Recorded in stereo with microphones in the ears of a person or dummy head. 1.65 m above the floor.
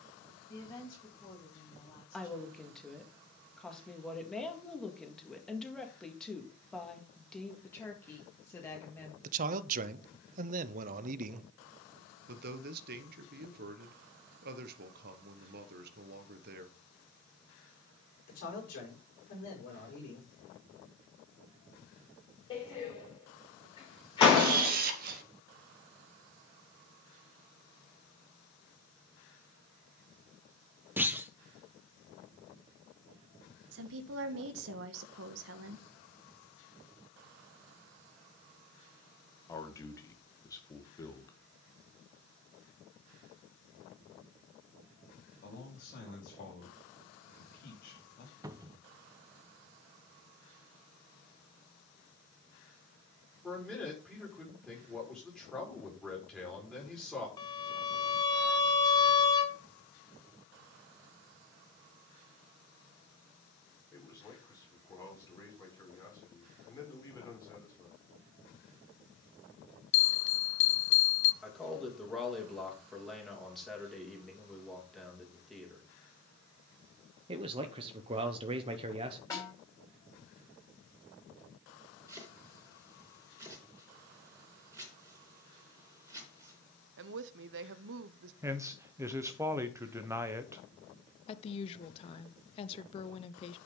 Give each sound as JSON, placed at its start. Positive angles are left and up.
{"t": 0.5, "sound": "a woman speaking", "side_deg": 20, "distance_m": 5.5}
{"t": 2.1, "sound": "a woman speaking", "side_deg": 5, "distance_m": 1.9}
{"t": 7.6, "sound": "a woman speaking", "side_deg": 15, "distance_m": 1.7}
{"t": 9.2, "sound": "a man speaking", "side_deg": -45, "distance_m": 0.7}
{"t": 12.3, "sound": "a man speaking", "side_deg": -60, "distance_m": 1.3}
{"t": 18.3, "sound": "a man speaking", "side_deg": 50, "distance_m": 5.5}
{"t": 22.5, "sound": "a door slam", "side_deg": 25, "distance_m": 5.0}
{"t": 24.3, "sound": "a camera shutter", "side_deg": -55, "distance_m": 1.9}
{"t": 31.0, "sound": "a clunk", "side_deg": -15, "distance_m": 0.5}
{"t": 33.7, "sound": "a woman speaking", "side_deg": -65, "distance_m": 1.1}
{"t": 39.5, "sound": "a man speaking", "side_deg": 15, "distance_m": 1.6}
{"t": 45.4, "sound": "a man speaking", "side_deg": 50, "distance_m": 4.5}
{"t": 48.4, "sound": "a cupboard door", "side_deg": -20, "distance_m": 0.6}
{"t": 53.4, "sound": "a man speaking", "side_deg": 0, "distance_m": 4.5}
{"t": 57.4, "sound": "a violin", "side_deg": 25, "distance_m": 1.2}
{"t": 63.9, "sound": "a man speaking", "side_deg": 15, "distance_m": 4.5}
{"t": 69.9, "sound": "a bell", "side_deg": 35, "distance_m": 0.6}
{"t": 71.4, "sound": "a man speaking", "side_deg": 0, "distance_m": 3.0}
{"t": 77.3, "sound": "a man speaking", "side_deg": -30, "distance_m": 0.8}
{"t": 79.3, "sound": "a snare drum", "side_deg": 15, "distance_m": 6.5}
{"t": 82.1, "sound": "chopping", "side_deg": -15, "distance_m": 4.0}
{"t": 87.0, "sound": "a woman speaking", "side_deg": -65, "distance_m": 0.7}
{"t": 88.4, "sound": "a man speaking", "side_deg": -15, "distance_m": 0.9}
{"t": 91.3, "sound": "a woman speaking", "side_deg": 30, "distance_m": 0.7}